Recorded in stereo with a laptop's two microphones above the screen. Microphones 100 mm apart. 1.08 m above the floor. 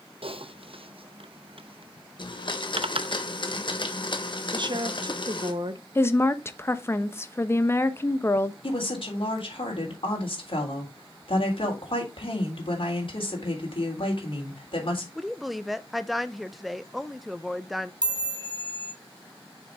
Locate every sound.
0.2 s typing on a keyboard: 65° right (ahead or behind), 0.5 m
2.2 s a blender: 50° left (ahead or behind), 1.2 m
4.5 s a woman speaking: 50° right (ahead or behind), 0.7 m
6.0 s a woman speaking: 25° left (ahead or behind), 0.8 m
8.6 s a woman speaking: 60° left (ahead or behind), 3.5 m
15.2 s a woman speaking: centre (ahead or behind), 0.7 m
18.0 s a chime: 45° right (ahead or behind), 2.5 m